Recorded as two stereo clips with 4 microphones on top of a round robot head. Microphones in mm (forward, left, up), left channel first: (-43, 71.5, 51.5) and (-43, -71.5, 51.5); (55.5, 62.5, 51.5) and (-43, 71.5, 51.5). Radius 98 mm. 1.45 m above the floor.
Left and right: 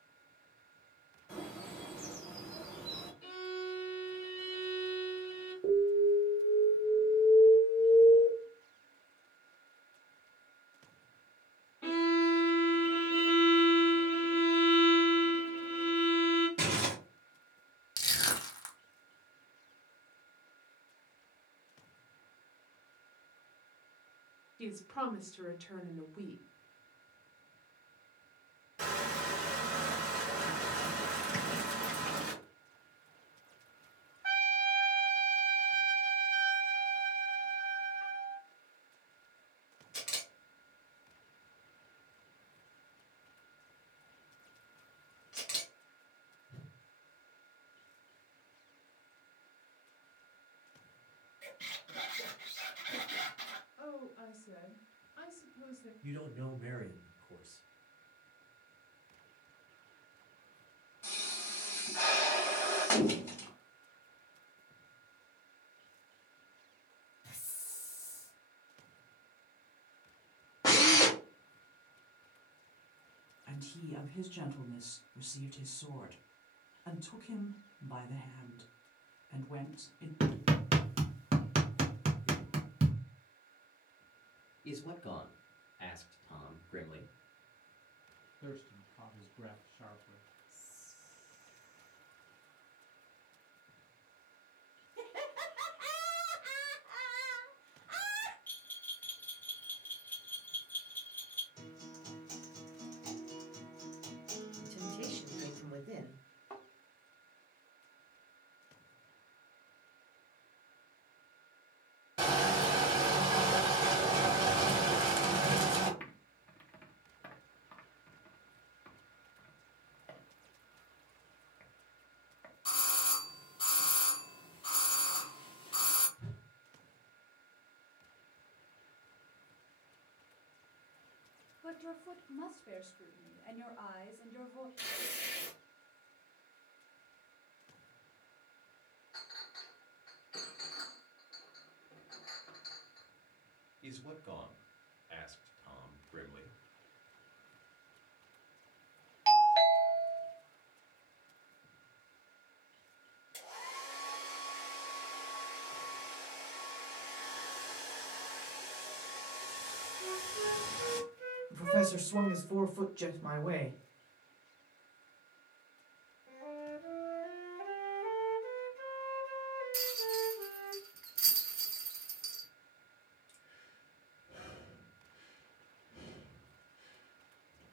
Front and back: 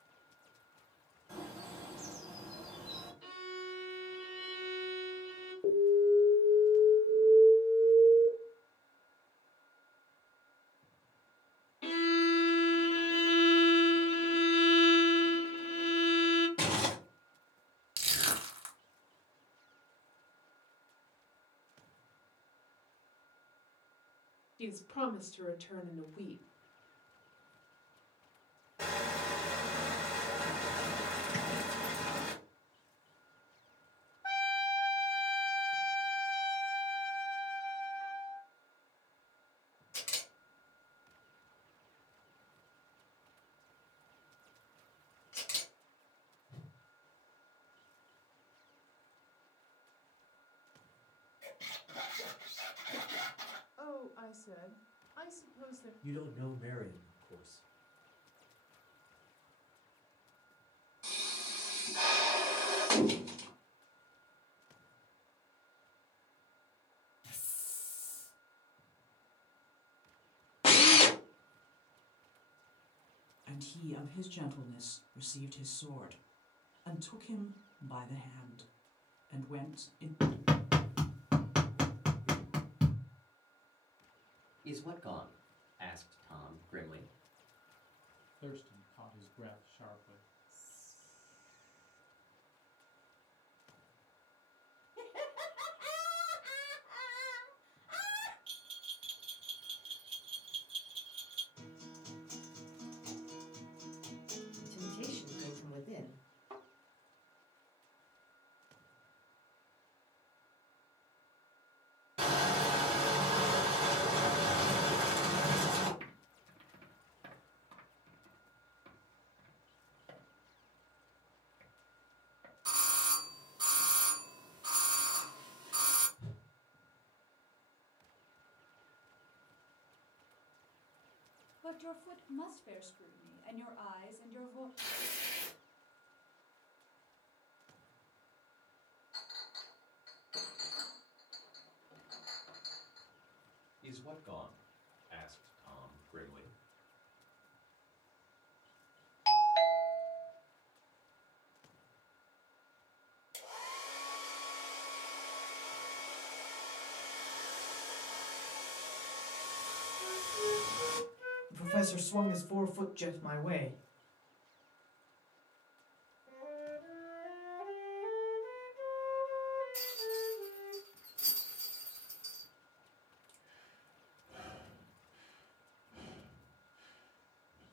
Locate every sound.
1.3 s a bird: 175° left, 1.3 m
3.2 s a violin: 105° left, 1.4 m
5.6 s an alarm: 30° left, 0.9 m
11.8 s a violin: 10° left, 0.6 m
16.6 s crumpling: 45° right, 1.0 m
18.0 s crushing: 150° left, 0.9 m
24.6 s a woman speaking: straight ahead, 0.8 m
28.8 s crushing: 110° right, 1.2 m
31.3 s tapping: 110° right, 1.4 m
34.2 s a trumpet: 70° right, 0.7 m
39.9 s a camera shutter: 5° right, 0.7 m
46.5 s a whoosh: 45° left, 0.8 m
51.4 s a squeak: 60° right, 1.8 m
53.8 s a woman speaking: 55° left, 0.7 m
56.0 s a man speaking: 55° right, 1.2 m
61.0 s a pop: 155° left, 1.4 m
67.2 s a hiss: 20° left, 0.7 m
70.6 s a drill: 20° left, 0.6 m
73.5 s a woman speaking: 10° left, 1.1 m
80.2 s hammering: 105° right, 0.5 m
84.6 s a man speaking: 110° left, 0.9 m
88.4 s a man speaking: 20° left, 1.2 m
90.5 s whispering: 175° right, 0.8 m
95.0 s laughter: 65° right, 0.7 m
98.5 s a bell: 165° left, 0.5 m
101.6 s a guitar: 125° right, 1.2 m
104.6 s a man speaking: 55° right, 0.8 m
106.5 s a thud: 165° left, 0.8 m
112.2 s crushing: 150° right, 1.2 m
116.0 s typing on a keyboard: 165° left, 0.6 m
122.7 s a doorbell: 140° left, 0.8 m
126.2 s a whoosh: 25° left, 1.6 m
131.6 s a woman speaking: 5° left, 0.7 m
134.8 s tearing paper: 20° right, 1.4 m
139.1 s a clink: 25° left, 1.2 m
143.8 s a man speaking: 130° right, 1.0 m
149.3 s a doorbell: 35° right, 0.5 m
153.3 s a hair dryer: 30° left, 0.9 m
160.0 s a flute: 85° right, 0.7 m
161.5 s a man speaking: 20° right, 0.9 m
166.3 s a flute: 95° right, 0.8 m
169.7 s a rattle: 110° right, 0.6 m
173.3 s breathing: 110° left, 1.1 m